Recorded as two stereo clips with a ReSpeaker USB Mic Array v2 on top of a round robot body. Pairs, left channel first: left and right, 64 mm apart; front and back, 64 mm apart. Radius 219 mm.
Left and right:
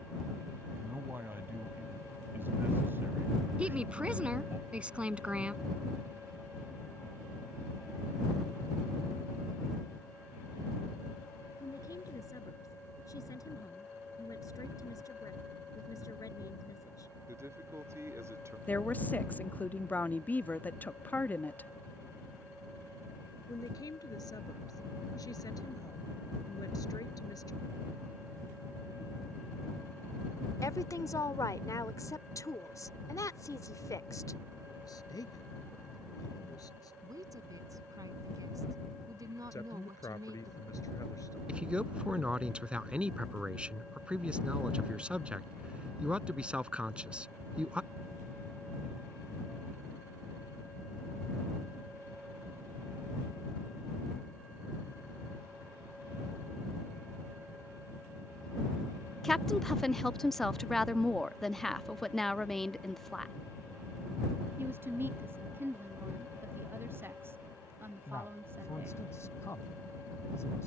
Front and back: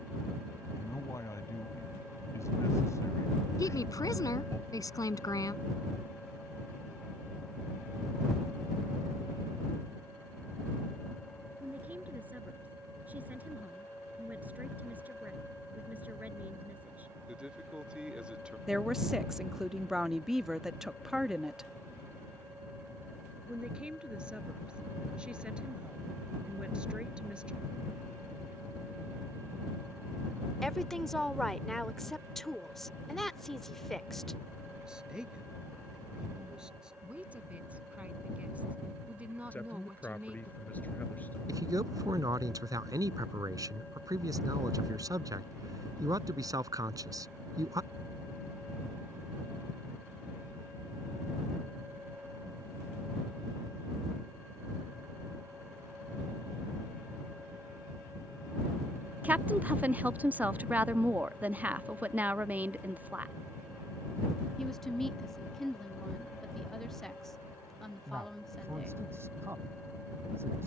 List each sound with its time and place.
0.8 s a man speaking: 35° right
3.6 s a woman speaking: 20° right
11.6 s a woman speaking: 115° left
17.3 s a man speaking: 110° right
18.7 s a woman speaking: 105° left
23.5 s a woman speaking: 105° left
30.6 s a woman speaking: 85° left
34.8 s a man speaking: 100° left
37.0 s a woman speaking: 115° right
39.5 s a man speaking: 65° left
41.5 s a man speaking: 165° right
59.2 s a woman speaking: 170° left
64.6 s a woman speaking: 80° right
68.1 s a man speaking: 135° left